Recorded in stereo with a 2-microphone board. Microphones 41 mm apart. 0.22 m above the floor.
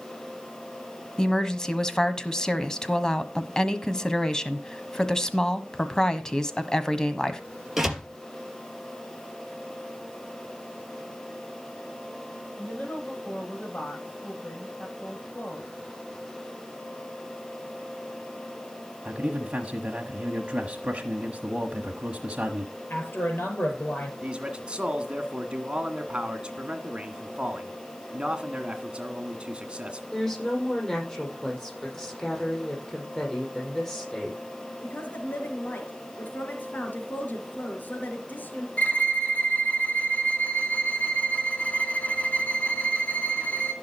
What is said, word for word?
The emergency was far too serious to allow of any consideration for the small proprieties of everyday life. In the middle of the floor was a box open at both closed. I could even fancy that I could hear your dress brushing against the wallpaper close beside me. After a number of blinds, these wretched souls therefore do all in their power to prevent the rain from falling, and often their efforts are only too successful. There is no more natural place for the scattering of confetti than this state. Because of living light, which from its fount effulgent flows, so that it distant...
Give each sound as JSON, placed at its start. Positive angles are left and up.
{"t": 1.2, "sound": "a woman speaking", "side_deg": 15, "distance_m": 1.3}
{"t": 7.8, "sound": "a door slam", "side_deg": -10, "distance_m": 3.0}
{"t": 12.6, "sound": "a woman speaking", "side_deg": 45, "distance_m": 9.0}
{"t": 19.1, "sound": "a man speaking", "side_deg": -30, "distance_m": 1.3}
{"t": 22.9, "sound": "a man speaking", "side_deg": 60, "distance_m": 5.0}
{"t": 24.2, "sound": "a man speaking", "side_deg": -25, "distance_m": 2.0}
{"t": 30.1, "sound": "a woman speaking", "side_deg": 15, "distance_m": 7.0}
{"t": 34.8, "sound": "a woman speaking", "side_deg": 50, "distance_m": 4.5}
{"t": 38.8, "sound": "a violin", "side_deg": 40, "distance_m": 2.0}